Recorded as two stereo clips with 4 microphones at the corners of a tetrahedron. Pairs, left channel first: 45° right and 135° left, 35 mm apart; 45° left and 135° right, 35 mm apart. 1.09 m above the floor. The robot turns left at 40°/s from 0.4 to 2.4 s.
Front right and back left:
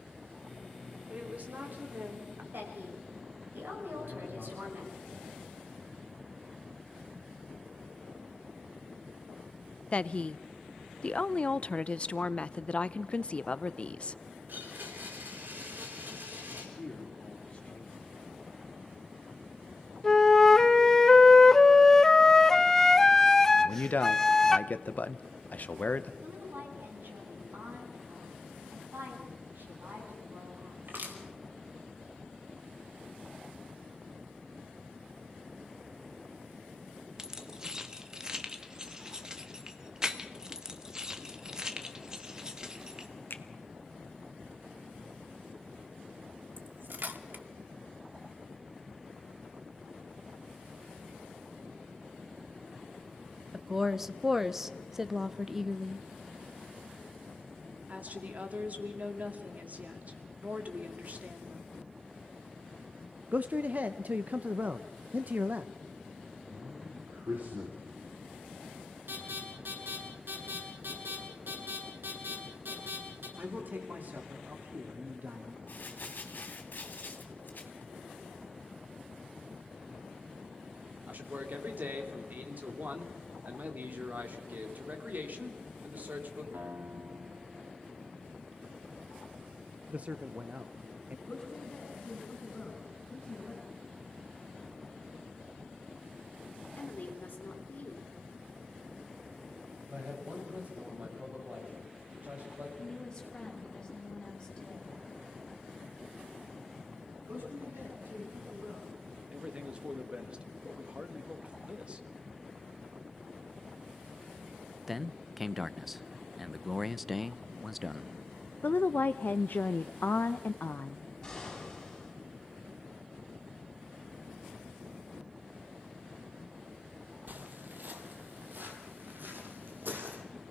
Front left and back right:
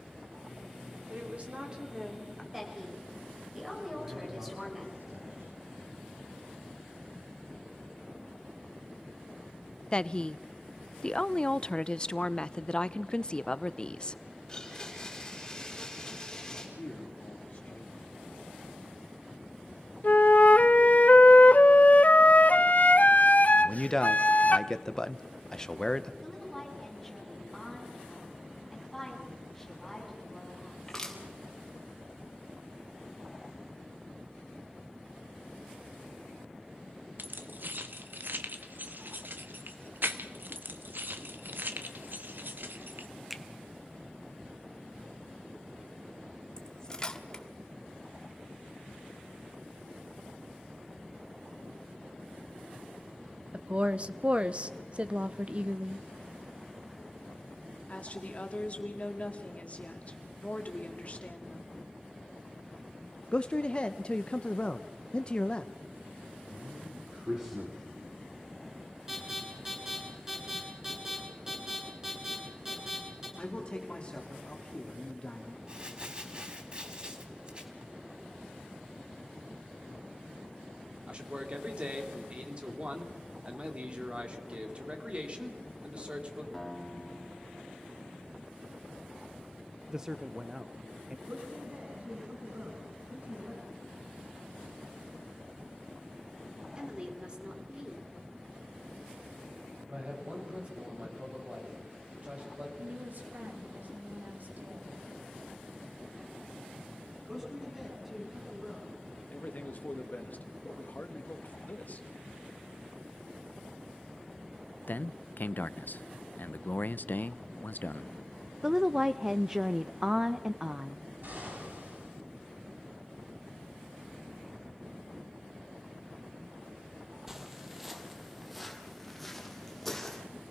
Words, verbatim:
It was not to him that he, the only alternate is torment. That he, the only alternatives to our method that I can conceive of are these. When you die, I get the button. I shall wear it. Of course, of course, said Lawford eagerly. As to the others, we know nothing as yet, nor do we understand them. Go straight ahead until you come to the road, then to your left. Christmas. I will take my supper up here in the dining room. I should work every day from eight until one, and my leisure I should give to recreation and the search for... The serpent went out. Emily must not be. I have one principle in my public life, which I should like to know his friend as no one else did. Go straight ahead until you hit the road. Everything is for the best, but we hardly hoped for this. Then came darkness, and the glorious day was done. The little white hen journeyed on and on.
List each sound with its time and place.
1.1 s a woman speaking: 175° right, 3.5 m; by 2.4 s 135° left, 3.5 m
2.5 s a woman speaking: 145° left, 6 m
4.0 s a man speaking: 115° right, 9 m
9.9 s a woman speaking: 5° right, 0.5 m
14.5 s a blender: 115° left, 5 m
16.8 s a man speaking: 15° left, 1.7 m
20.0 s a flute: 30° left, 0.6 m
23.6 s a man speaking: 25° right, 0.8 m
26.2 s a woman speaking: 135° left, 8.5 m
30.9 s crushing: 120° left, 4.5 m
37.2 s keys jangling: 155° right, 1.1 m
43.3 s a finger snap: 45° right, 1.3 m
46.6 s cutlery clinking: 110° left, 1.4 m
53.5 s a woman speaking: 150° right, 0.7 m
57.9 s a woman speaking: 95° left, 2.5 m
63.3 s a man speaking: 100° left, 0.7 m
66.5 s a man speaking: 155° left, 4.5 m
69.1 s an alarm: 150° left, 9 m
73.4 s a man speaking: 105° left, 2.5 m
75.7 s crumpling: 75° right, 3.5 m
81.1 s a man speaking: 170° left, 2.5 m
86.5 s a guitar: 130° left, 3 m
89.9 s a man speaking: 160° left, 0.6 m
91.3 s a man speaking: 105° right, 6.5 m
96.8 s a woman speaking: 75° right, 3 m
99.9 s a man speaking: 175° left, 7 m
102.8 s a woman speaking: 115° right, 6.5 m
107.3 s a man speaking: 150° left, 9.5 m
109.3 s a man speaking: 80° left, 1.6 m
114.9 s a man speaking: 50° left, 0.5 m
118.6 s a woman speaking: 60° right, 0.5 m
121.2 s an explosion: 115° right, 8.5 m
127.3 s footsteps: 150° left, 2 m; by 130.2 s 125° left, 3.5 m